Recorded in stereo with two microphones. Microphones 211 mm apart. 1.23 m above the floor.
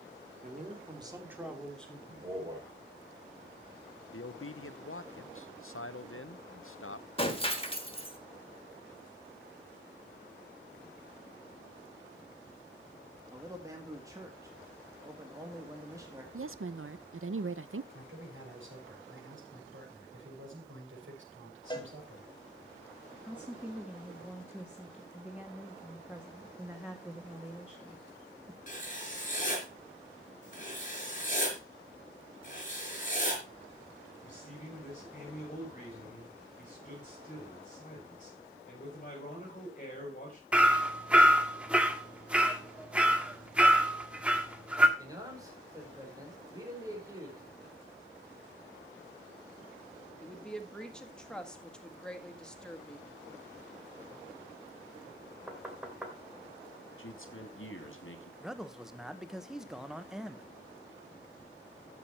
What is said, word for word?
and learn from some travelers who know more. The obedient Watkins sidled in and stopped. A little bamboo church, open only when the missionary... Yes, my lord. At any rate, I think... After we had our supper, I asked my partner if he wasn't going to fix Tom some supper. Elson Finnegan had gone to a second and began mimicking the president in the hat with the foundation. Receiving this amiable greeting, he stood still in silence, and with an ironical air watched... In arms, said the president, leading the accused. It would be a breach of trust which would greatly disturb me. She'd spent years making... Rebels was mad because he's gone on M.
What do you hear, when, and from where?
0.4 s a man speaking: 40° right (ahead or behind), 2.5 m; by 2.0 s 10° left (ahead or behind), 3 m
2.1 s a man speaking: 15° right (ahead or behind), 5.5 m
4.1 s a man speaking: 80° left, 0.7 m
7.2 s breaking glass: 25° left (ahead or behind), 1.5 m
13.3 s a man speaking: 15° right (ahead or behind), 1.9 m
16.3 s a woman speaking: 80° right, 0.6 m
17.9 s a man speaking: 70° right (ahead or behind), 6 m
21.7 s a cowbell: 20° left (ahead or behind), 1.8 m
23.2 s a woman speaking: 5° right (ahead or behind), 1.5 m
28.7 s writing: 40° left (ahead or behind), 5 m
34.2 s a man speaking: 35° left (ahead or behind), 6.5 m
40.5 s hammering: 5° right (ahead or behind), 1.4 m
45.0 s a man speaking: 15° right (ahead or behind), 4.5 m
50.2 s a woman speaking: 5° left (ahead or behind), 1.7 m
55.5 s knocking: 5° right (ahead or behind), 3 m
57.0 s a man speaking: 70° left (ahead or behind), 2.5 m
58.4 s a man speaking: centre (ahead or behind), 1.1 m